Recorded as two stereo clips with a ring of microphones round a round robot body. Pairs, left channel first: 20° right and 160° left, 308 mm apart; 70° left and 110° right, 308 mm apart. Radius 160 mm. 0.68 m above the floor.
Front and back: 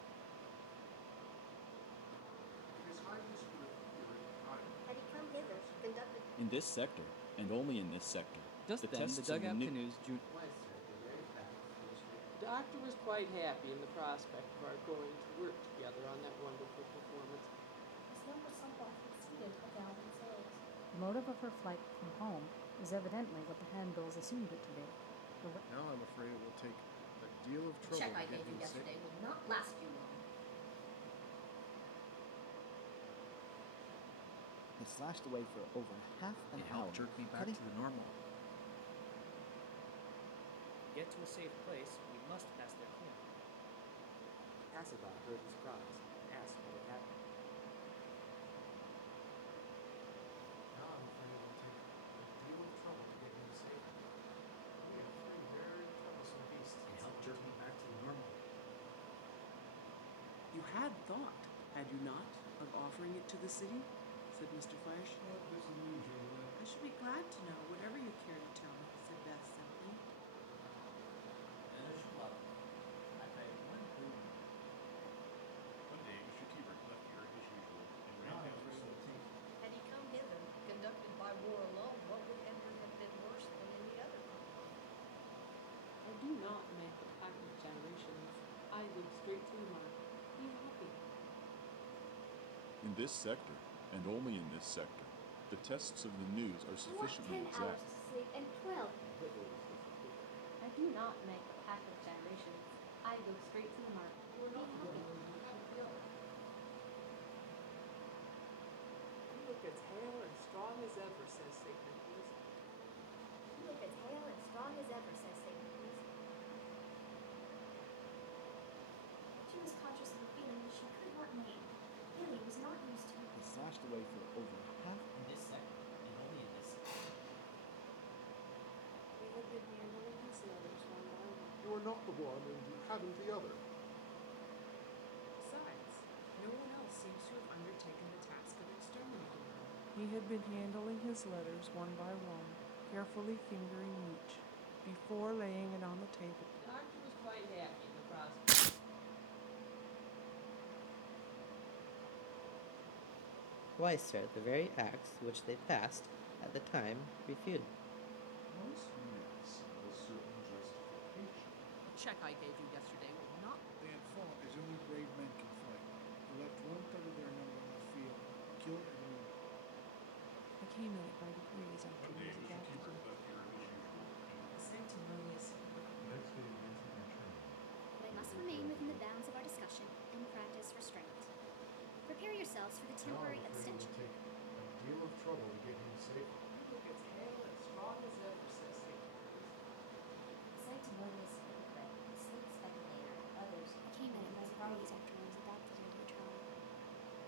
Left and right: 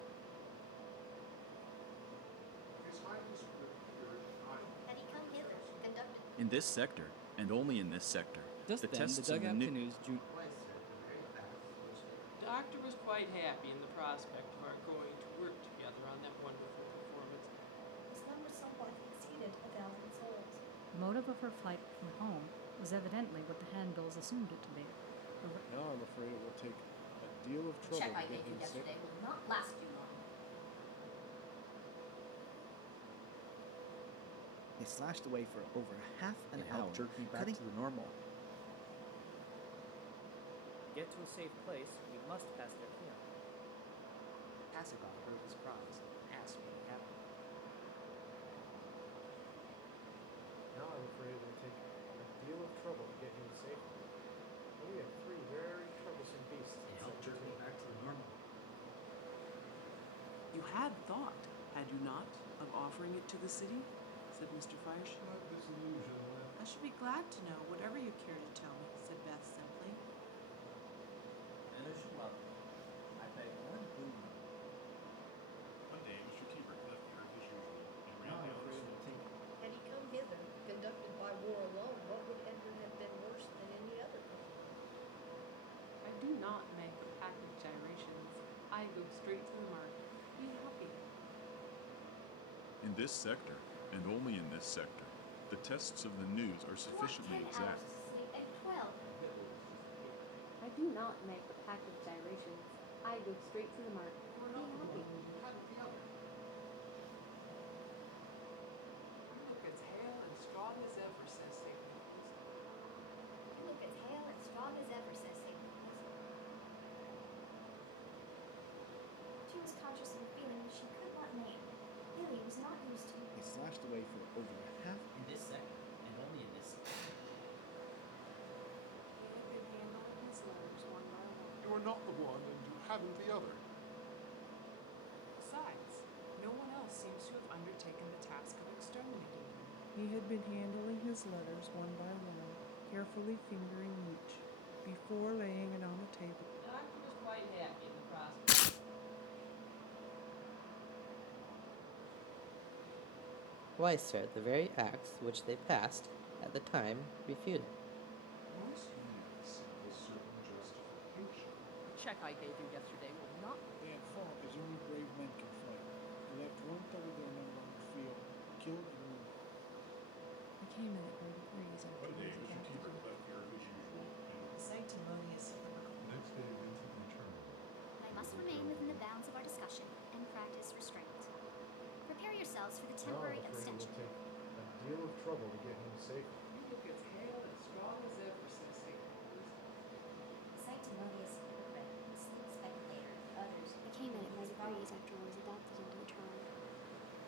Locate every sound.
2.7 s a man speaking: 120° right, 7.5 m
4.9 s a woman speaking: 75° left, 2.5 m
6.4 s a man speaking: 85° right, 0.6 m
8.7 s a man speaking: 120° right, 0.5 m
10.3 s a man speaking: 125° right, 7.5 m
12.3 s a woman speaking: 80° left, 2 m
18.1 s a woman speaking: 100° right, 4 m
20.9 s a woman speaking: 100° right, 1.0 m
25.7 s a man speaking: 10° left, 0.7 m
27.8 s a woman speaking: 95° left, 4 m
34.8 s a man speaking: 90° right, 0.6 m
36.6 s a man speaking: 35° right, 0.7 m
40.9 s a man speaking: 170° left, 1.2 m
44.7 s a man speaking: 120° right, 1.9 m
50.7 s a man speaking: 30° right, 2.5 m
56.9 s a man speaking: 25° left, 2.5 m
60.5 s a woman speaking: 30° left, 1.1 m
65.2 s a man speaking: 150° right, 6 m
66.6 s a woman speaking: 75° right, 1.3 m
71.7 s a man speaking: 30° right, 4.5 m
75.9 s a man speaking: 35° left, 4 m
78.2 s a man speaking: 175° right, 5 m
79.6 s a woman speaking: straight behind, 2.5 m
86.0 s a woman speaking: 95° right, 1.6 m
92.8 s a man speaking: 85° left, 0.7 m
96.9 s a woman speaking: 65° left, 2.5 m
99.0 s a man speaking: 130° right, 2.5 m
100.6 s a woman speaking: 150° left, 1.7 m
104.3 s a man speaking: 135° right, 7 m
109.3 s a woman speaking: 75° left, 3 m
113.5 s a woman speaking: 60° left, 3 m
119.5 s a woman speaking: 155° right, 6 m
123.3 s a man speaking: 30° left, 0.9 m
125.2 s a man speaking: 55° right, 4 m
126.8 s an explosion: 55° right, 4.5 m
129.2 s a woman speaking: 140° right, 2.5 m
131.6 s a man speaking: 100° right, 1.7 m
135.4 s a woman speaking: 80° right, 2 m
140.0 s a woman speaking: 65° left, 0.8 m
146.6 s a woman speaking: 65° left, 4.5 m
148.5 s tearing paper: 110° left, 0.6 m
153.8 s a man speaking: 60° right, 0.6 m
158.5 s a man speaking: 120° right, 7.5 m
161.9 s a woman speaking: 150° left, 0.7 m
163.8 s a man speaking: 125° left, 1.3 m
170.6 s a woman speaking: 65° left, 0.9 m
172.0 s a man speaking: 35° right, 4.5 m
174.6 s a woman speaking: 75° right, 3.5 m
176.0 s a man speaking: 85° right, 3 m
178.0 s a woman speaking: 95° left, 1.5 m
183.0 s a man speaking: 160° left, 3 m
186.5 s a woman speaking: 5° left, 6.5 m
190.6 s a woman speaking: 100° right, 6.5 m
193.8 s a woman speaking: 155° left, 1.7 m